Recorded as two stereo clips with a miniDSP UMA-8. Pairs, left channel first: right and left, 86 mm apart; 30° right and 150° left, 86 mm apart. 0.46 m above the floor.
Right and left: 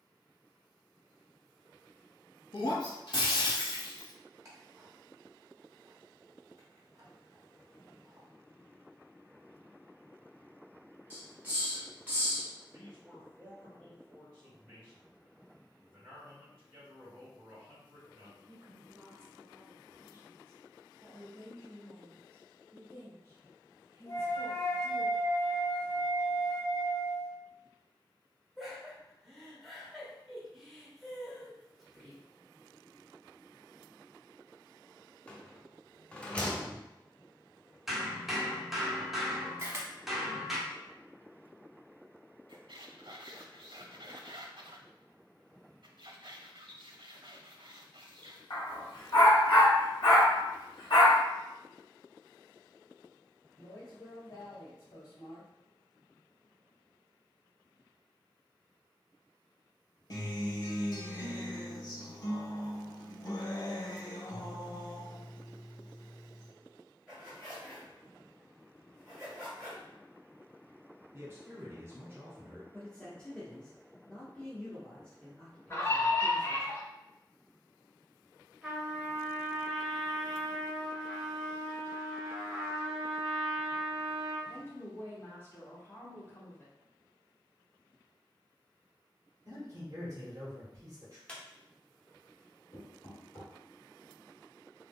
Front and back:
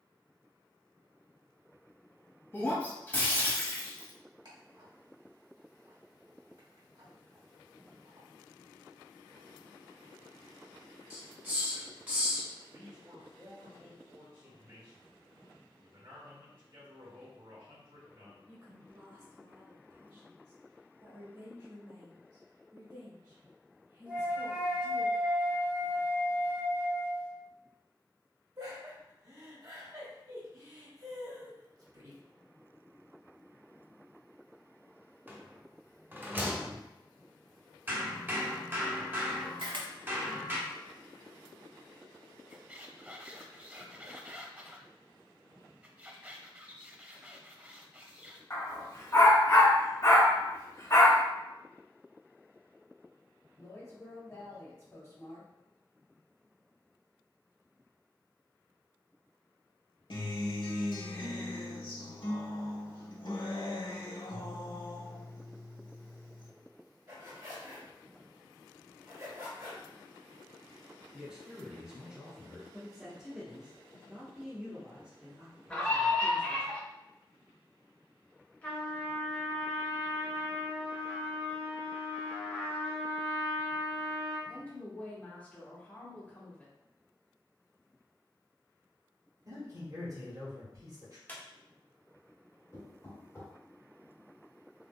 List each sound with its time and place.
2.5 s breaking glass: 100° right, 0.8 m
4.5 s ticking: 130° left, 1.1 m
11.1 s a hiss: 120° left, 1.1 m
12.7 s a man speaking: 155° left, 1.5 m
18.5 s a woman speaking: 135° left, 1.5 m
24.1 s a flute: 140° right, 0.9 m
28.6 s laughter: straight behind, 1.2 m
35.3 s a rattle: 160° right, 0.6 m
37.9 s hammering: 170° left, 0.7 m
39.6 s a camera shutter: 145° left, 0.6 m
42.5 s a squeak: 80° left, 0.5 m
48.5 s a dog barking: 80° right, 1.1 m
53.6 s a woman speaking: 80° right, 2.0 m
60.1 s a guitar: 50° right, 0.7 m
67.1 s a zipper: 165° left, 2.0 m
71.1 s a man speaking: 75° left, 1.1 m
72.7 s a man speaking: 145° right, 0.8 m
75.7 s a scream: 90° right, 0.9 m
78.6 s a trumpet: 5° left, 1.3 m
84.5 s a woman speaking: 80° right, 0.7 m
89.5 s a man speaking: 120° left, 1.8 m
91.3 s a squeak: 40° right, 0.7 m
92.7 s knocking: 80° right, 1.7 m